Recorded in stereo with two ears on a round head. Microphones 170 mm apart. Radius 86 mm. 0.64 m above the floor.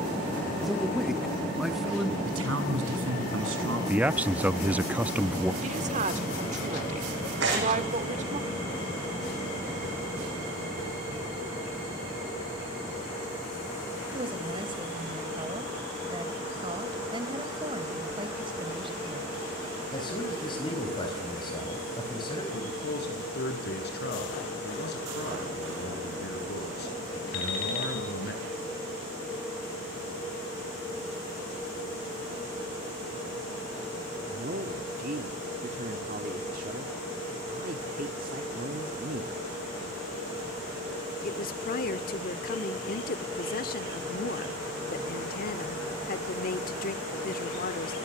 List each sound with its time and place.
0.6 s a man speaking: centre (ahead or behind), 1.5 m
2.2 s a man speaking: 80° right, 7 m
3.9 s a man speaking: 10° right (ahead or behind), 0.5 m
5.6 s a woman speaking: 40° right (ahead or behind), 1.6 m
7.4 s tearing paper: 70° right (ahead or behind), 9.5 m
14.1 s a woman speaking: 25° right (ahead or behind), 3.5 m
19.9 s a man speaking: 25° left (ahead or behind), 4.5 m
22.5 s a man speaking: 60° left (ahead or behind), 7 m
27.3 s an alarm clock: 85° left, 8 m
34.3 s a man speaking: 45° right (ahead or behind), 1.9 m
41.2 s a woman speaking: 50° left (ahead or behind), 1.4 m